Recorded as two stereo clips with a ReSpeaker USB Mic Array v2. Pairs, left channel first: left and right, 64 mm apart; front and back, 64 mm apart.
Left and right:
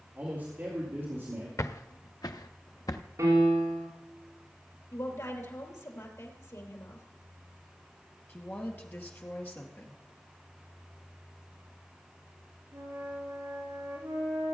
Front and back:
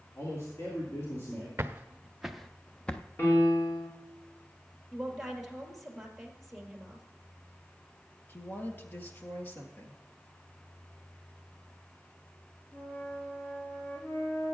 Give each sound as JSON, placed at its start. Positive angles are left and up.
{"t": 0.2, "sound": "a man speaking", "azimuth_deg": -30, "distance_m": 3.5}
{"t": 1.6, "sound": "footsteps", "azimuth_deg": 125, "distance_m": 0.9}
{"t": 3.2, "sound": "a piano", "azimuth_deg": -55, "distance_m": 5.0}
{"t": 4.9, "sound": "a woman speaking", "azimuth_deg": 90, "distance_m": 2.5}
{"t": 8.3, "sound": "a woman speaking", "azimuth_deg": 45, "distance_m": 2.0}
{"t": 12.7, "sound": "a flute", "azimuth_deg": -50, "distance_m": 5.5}